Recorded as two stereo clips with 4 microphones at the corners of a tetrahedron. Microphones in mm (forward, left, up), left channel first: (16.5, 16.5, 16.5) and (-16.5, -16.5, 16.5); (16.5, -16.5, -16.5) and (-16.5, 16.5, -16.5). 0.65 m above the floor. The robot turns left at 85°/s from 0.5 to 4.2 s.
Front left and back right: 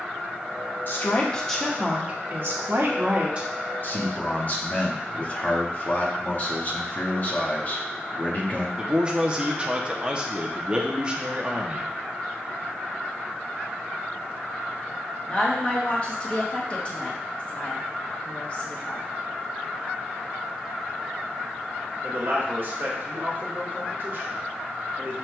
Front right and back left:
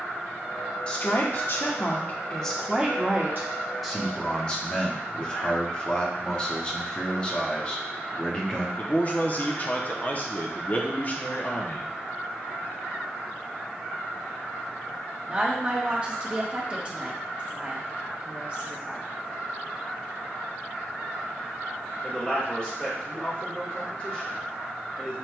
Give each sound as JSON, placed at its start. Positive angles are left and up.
{"t": 0.9, "sound": "a woman speaking", "azimuth_deg": 15, "distance_m": 0.9}
{"t": 3.8, "sound": "a man speaking", "azimuth_deg": 45, "distance_m": 0.9}
{"t": 8.8, "sound": "a man speaking", "azimuth_deg": -75, "distance_m": 0.7}
{"t": 15.3, "sound": "a woman speaking", "azimuth_deg": 85, "distance_m": 0.9}
{"t": 22.0, "sound": "a man speaking", "azimuth_deg": -110, "distance_m": 1.3}